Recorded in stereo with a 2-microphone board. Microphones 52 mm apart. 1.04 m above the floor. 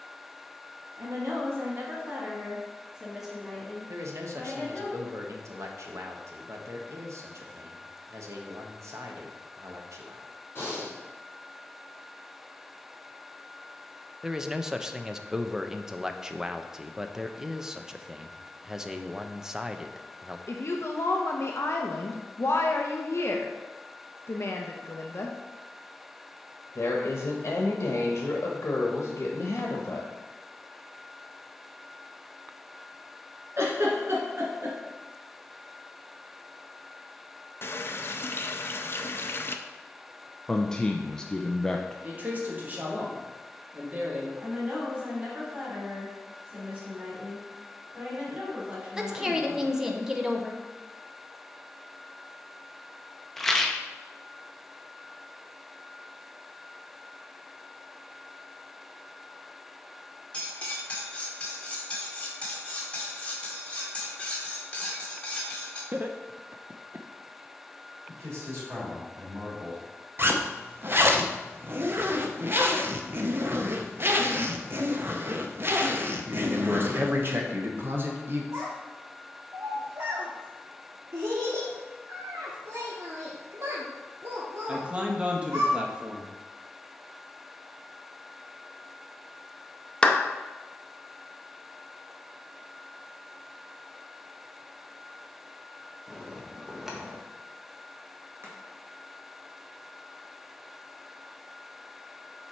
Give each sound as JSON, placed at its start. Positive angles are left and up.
{"t": 1.0, "sound": "a woman speaking", "side_deg": -65, "distance_m": 1.8}
{"t": 3.9, "sound": "a man speaking", "side_deg": -70, "distance_m": 1.1}
{"t": 10.6, "sound": "breathing", "side_deg": 40, "distance_m": 3.5}
{"t": 14.2, "sound": "a man speaking", "side_deg": -10, "distance_m": 0.5}
{"t": 20.5, "sound": "a woman speaking", "side_deg": 55, "distance_m": 0.7}
{"t": 26.8, "sound": "a woman speaking", "side_deg": 65, "distance_m": 1.2}
{"t": 33.6, "sound": "a giggle", "side_deg": -55, "distance_m": 1.8}
{"t": 37.6, "sound": "a running tap", "side_deg": 45, "distance_m": 0.5}
{"t": 40.5, "sound": "a man speaking", "side_deg": 15, "distance_m": 0.6}
{"t": 42.0, "sound": "a man speaking", "side_deg": -35, "distance_m": 1.9}
{"t": 44.4, "sound": "a woman speaking", "side_deg": -25, "distance_m": 3.5}
{"t": 49.0, "sound": "a woman speaking", "side_deg": -10, "distance_m": 0.8}
{"t": 53.4, "sound": "a rattle", "side_deg": 5, "distance_m": 0.7}
{"t": 60.3, "sound": "cutlery clinking", "side_deg": 25, "distance_m": 1.6}
{"t": 65.9, "sound": "laughter", "side_deg": -40, "distance_m": 0.5}
{"t": 68.1, "sound": "a man speaking", "side_deg": -55, "distance_m": 2.5}
{"t": 70.2, "sound": "a zipper", "side_deg": -45, "distance_m": 0.7}
{"t": 76.3, "sound": "a man speaking", "side_deg": -45, "distance_m": 1.1}
{"t": 78.5, "sound": "a child speaking", "side_deg": -75, "distance_m": 1.1}
{"t": 84.7, "sound": "a man speaking", "side_deg": -20, "distance_m": 1.0}
{"t": 90.0, "sound": "a clap", "side_deg": 15, "distance_m": 0.6}
{"t": 96.1, "sound": "a bell", "side_deg": -5, "distance_m": 1.3}
{"t": 98.4, "sound": "chopping", "side_deg": -55, "distance_m": 1.6}